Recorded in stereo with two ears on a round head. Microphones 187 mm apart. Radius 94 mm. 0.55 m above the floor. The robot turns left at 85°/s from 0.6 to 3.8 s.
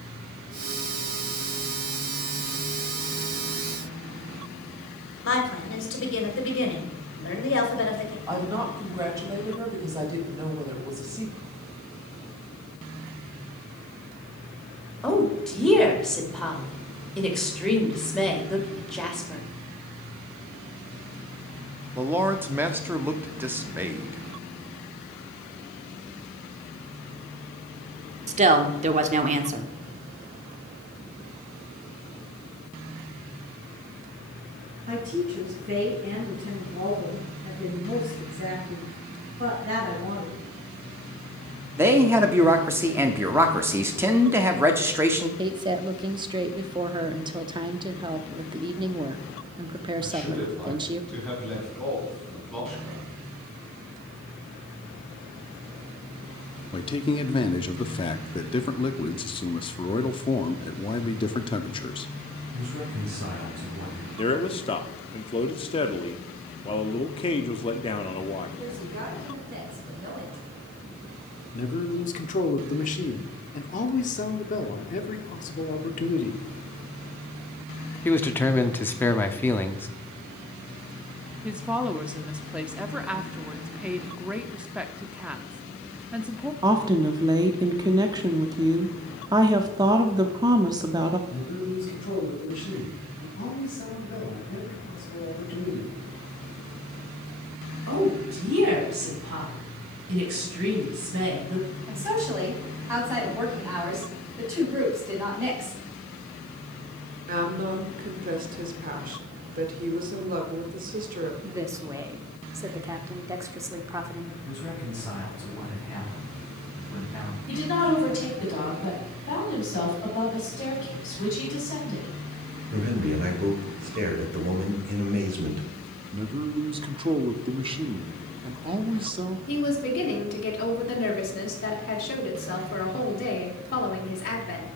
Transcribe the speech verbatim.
My plan is to begin at the beginning. Learn the alphabet of the game. I've not congratulated her because I didn't know whether it was a secret. Oh dear, said Polly, in extreme dismay, looking at Jasper. The Lawrence master looked dismayed. Still, there was no answer. My teachers, Faye and Lieutenant Walden, have been most exacting, but that I wanted. They had a bureaucracy, and bureaucracies tend to have registration. Kate sat looking straight before her until time to help with the evening work and prepare supper. Then she to have left off the flashcard. By taking advantage of the fact that different liquids assume a spheroidal form at widely different temperatures. There it was stopped and floated steadily while a little cage was let down on a wire. Never lose control of the machine, and always sound the bell on every possible opportunity. He was determined to spare my feelings. His followers in this place ever afterwards paid great respect to cats, and support. Often of late, in connection with you, I have thought of the promise about a. Never lose control of the machine, and always sound the bell on every possible opportunity. Oh dear, said Polly, in extreme dismay. And socially, outside of working hours, the two groups did not mix. Amnon confessed his passion, that he was in love with the sister of... This way, said the captain, dexterously profiting. He was reconciled to what had happened when found. He did not overtake the dog, but found himself above a staircase, which he descended. Henry and I both stared at the woman in amazement. Never lose control of the machine. And always so. He was beginning to get over the nervousness that had showed itself for a whole day following his advent.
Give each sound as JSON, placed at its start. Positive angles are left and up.
{"t": 5.2, "sound": "a woman speaking", "side_deg": 60, "distance_m": 2.0}
{"t": 8.3, "sound": "a woman speaking", "side_deg": -15, "distance_m": 2.5}
{"t": 15.0, "sound": "a woman speaking", "side_deg": 5, "distance_m": 2.0}
{"t": 21.9, "sound": "a man speaking", "side_deg": -10, "distance_m": 0.7}
{"t": 28.3, "sound": "a woman speaking", "side_deg": -35, "distance_m": 0.9}
{"t": 34.9, "sound": "a woman speaking", "side_deg": -45, "distance_m": 5.0}
{"t": 41.8, "sound": "a man speaking", "side_deg": -10, "distance_m": 0.9}
{"t": 45.4, "sound": "a woman speaking", "side_deg": -20, "distance_m": 0.6}
{"t": 50.0, "sound": "a man speaking", "side_deg": 5, "distance_m": 3.5}
{"t": 56.7, "sound": "a man speaking", "side_deg": 25, "distance_m": 0.7}
{"t": 62.5, "sound": "a man speaking", "side_deg": -70, "distance_m": 2.5}
{"t": 64.2, "sound": "a man speaking", "side_deg": 25, "distance_m": 0.8}
{"t": 68.6, "sound": "a woman speaking", "side_deg": -50, "distance_m": 5.0}
{"t": 71.5, "sound": "a man speaking", "side_deg": 40, "distance_m": 1.0}
{"t": 78.0, "sound": "a man speaking", "side_deg": 10, "distance_m": 0.7}
{"t": 81.4, "sound": "a woman speaking", "side_deg": -5, "distance_m": 0.7}
{"t": 86.6, "sound": "a woman speaking", "side_deg": -20, "distance_m": 0.6}
{"t": 91.3, "sound": "a man speaking", "side_deg": 45, "distance_m": 4.0}
{"t": 97.9, "sound": "a woman speaking", "side_deg": -65, "distance_m": 4.0}
{"t": 101.9, "sound": "a woman speaking", "side_deg": -15, "distance_m": 4.5}
{"t": 107.3, "sound": "a woman speaking", "side_deg": -40, "distance_m": 1.2}
{"t": 111.4, "sound": "a woman speaking", "side_deg": -15, "distance_m": 1.0}
{"t": 114.4, "sound": "a man speaking", "side_deg": 10, "distance_m": 3.5}
{"t": 117.5, "sound": "a woman speaking", "side_deg": 40, "distance_m": 3.5}
{"t": 122.7, "sound": "a man speaking", "side_deg": -40, "distance_m": 1.9}
{"t": 126.1, "sound": "a man speaking", "side_deg": -25, "distance_m": 0.8}
{"t": 129.5, "sound": "a woman speaking", "side_deg": 45, "distance_m": 2.0}